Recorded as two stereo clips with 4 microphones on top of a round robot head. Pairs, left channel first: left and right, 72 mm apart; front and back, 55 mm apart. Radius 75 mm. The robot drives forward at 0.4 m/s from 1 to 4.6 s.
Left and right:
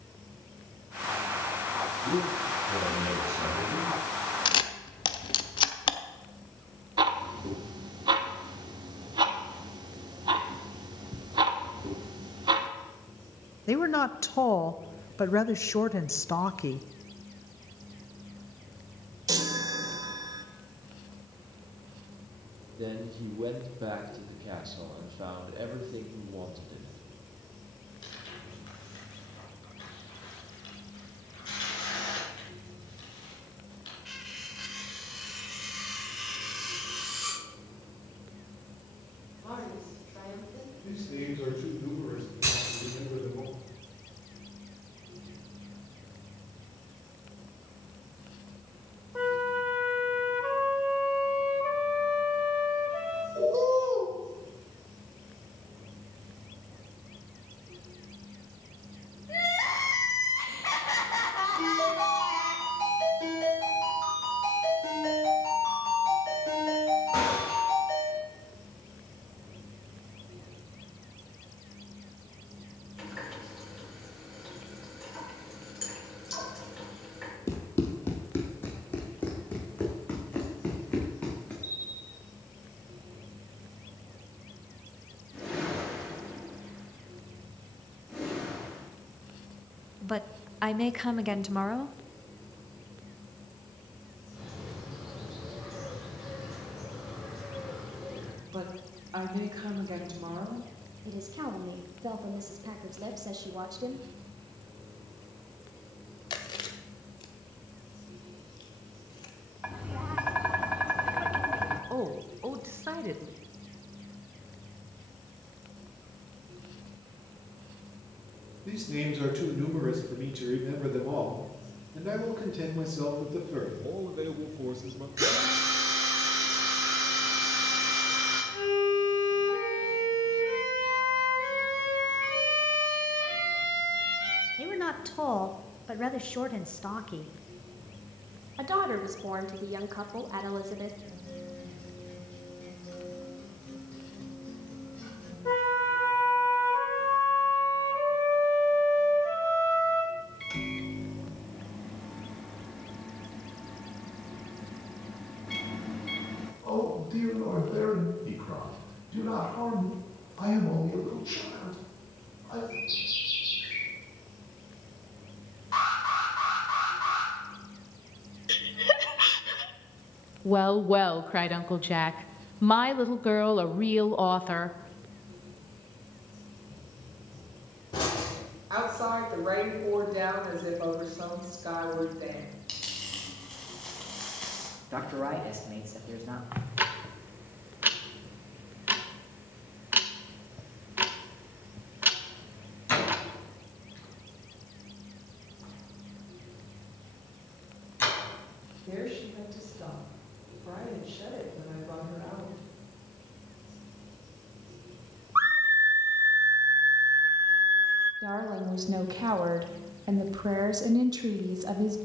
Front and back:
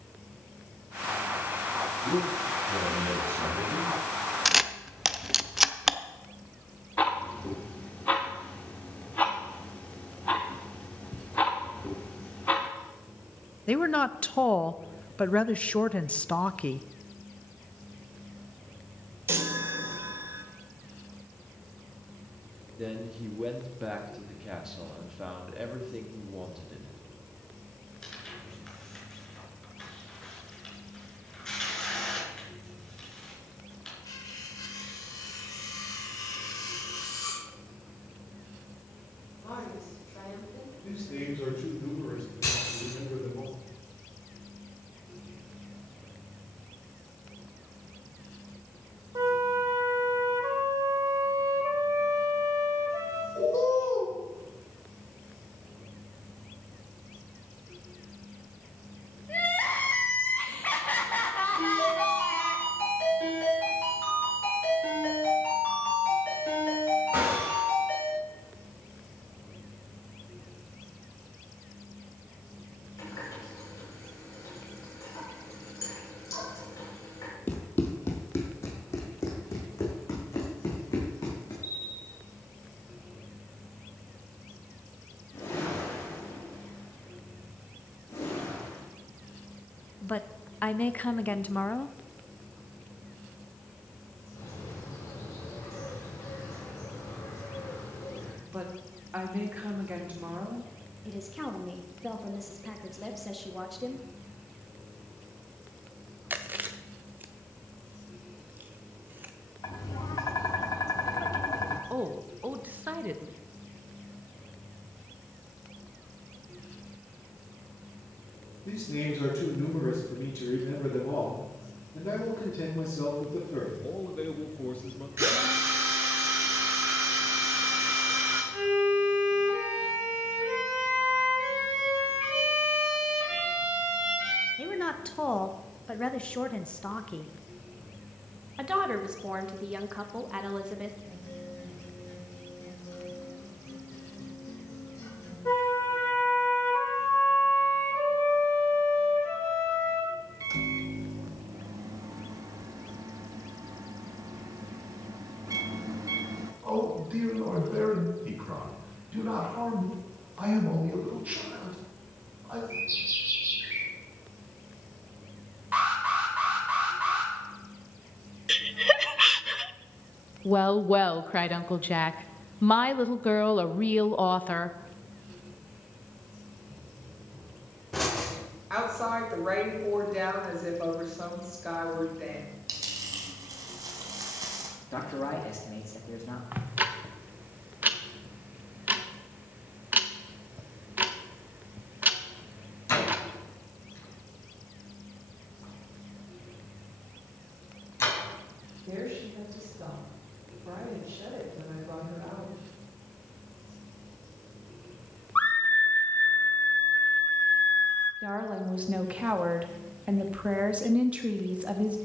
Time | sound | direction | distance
2.0 | a man speaking | 40° left | 6.5 m
4.5 | a camera shutter | 90° left | 0.5 m
7.0 | ticking | 70° right | 0.6 m
13.7 | a woman speaking | 60° left | 0.5 m
19.3 | a chime | 130° right | 0.7 m
22.8 | a man speaking | 100° right | 1.3 m
28.0 | tearing paper | 80° left | 3.5 m
34.0 | cutlery clinking | straight ahead | 1.8 m
39.4 | a woman speaking | 30° left | 4.5 m
40.8 | a man speaking | 50° left | 3.5 m
42.4 | breaking glass | 40° right | 2.5 m
49.1 | a flute | 165° right | 1.3 m
53.4 | a bird | 40° right | 2.5 m
59.3 | crying | 55° left | 1.8 m
61.6 | a ringtone | 55° left | 7.5 m
67.1 | a gunshot | 135° left | 5 m
73.0 | a running tap | straight ahead | 7 m
77.5 | running footsteps | 45° left | 1.2 m
81.6 | a bell | 40° left | 2.5 m
85.3 | a whoosh | 10° left | 7.5 m
90.0 | a woman speaking | 15° right | 0.6 m
94.3 | a bird | straight ahead | 7 m
98.4 | a woman speaking | 115° right | 1.9 m
101.0 | a woman speaking | 90° right | 1.5 m
106.3 | chewing | 125° left | 0.7 m
109.6 | tapping | 15° right | 1.0 m
111.9 | a woman speaking | 135° right | 0.8 m
118.7 | a man speaking | 10° right | 2.5 m
123.8 | a man speaking | 60° right | 0.9 m
125.2 | a drill | 140° right | 1.8 m
128.5 | a violin | 115° left | 4.5 m
134.6 | a woman speaking | 40° left | 0.9 m
138.6 | a woman speaking | 110° right | 1.2 m
141.0 | a guitar | 20° left | 4.5 m
145.4 | a flute | 40° left | 7 m
150.4 | a microwave | straight behind | 0.8 m
156.6 | a man speaking | 120° left | 5.5 m
162.7 | a bird | 145° left | 2.5 m
165.7 | an alarm | 120° left | 3.5 m
168.5 | laughter | 100° left | 0.5 m
170.4 | a woman speaking | 40° left | 0.6 m
176.7 | a pop | 90° left | 4 m
178.7 | a woman speaking | 100° right | 2 m
182.7 | a dropped coin | 175° left | 1.5 m
184.9 | a man speaking | 30° right | 2.5 m
186.5 | ticking | 140° right | 0.9 m
192.9 | a door slam | 30° left | 6 m
198.9 | a woman speaking | 175° right | 6 m
205.3 | a scream | 45° right | 1.1 m
208.2 | a woman speaking | 115° right | 1.1 m